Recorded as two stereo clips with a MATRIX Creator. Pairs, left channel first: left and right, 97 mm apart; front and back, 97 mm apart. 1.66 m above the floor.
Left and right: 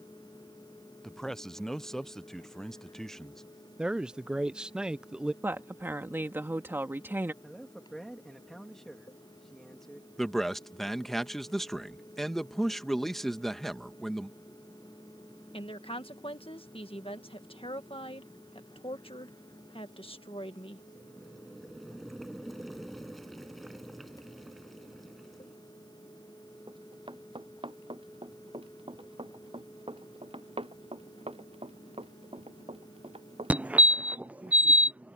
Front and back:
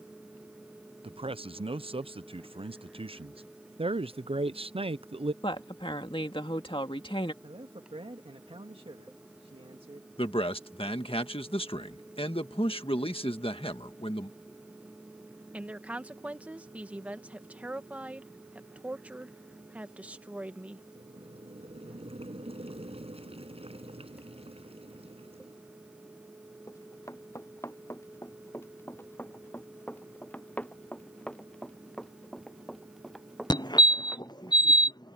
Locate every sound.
1.0 s a man speaking: 175° left
3.8 s a man speaking: 170° right
5.4 s a woman speaking: 20° right
7.4 s a man speaking: 175° left
10.2 s a man speaking: 5° left
15.5 s a woman speaking: 105° left
20.9 s boiling: straight behind
26.7 s running footsteps: 55° right; by 34.5 s 100° right
33.5 s a fire alarm: 20° right